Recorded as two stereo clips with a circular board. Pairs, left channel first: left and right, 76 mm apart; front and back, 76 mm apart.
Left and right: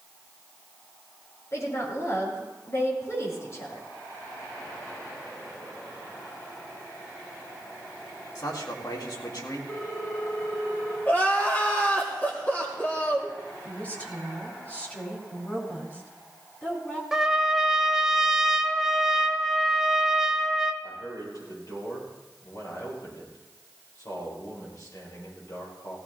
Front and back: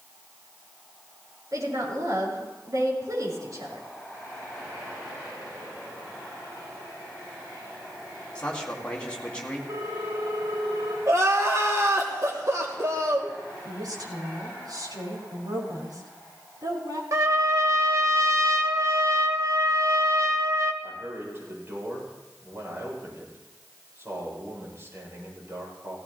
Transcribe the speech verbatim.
They did not love, they pleased each other. Such outrageous witchery. He was tall, straight, and robust, though rough. I hurried to the door, and when I opened it, saw a woman standing in the dark hall.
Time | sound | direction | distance
1.5 | a woman speaking | 140° left | 6.5 m
8.3 | a man speaking | 75° left | 3.5 m
9.7 | a ringtone | 155° left | 3.5 m
11.1 | crying | 150° left | 2 m
13.7 | a woman speaking | 155° left | 5.5 m
17.1 | a trumpet | 175° right | 1.1 m
20.8 | a man speaking | 120° left | 9 m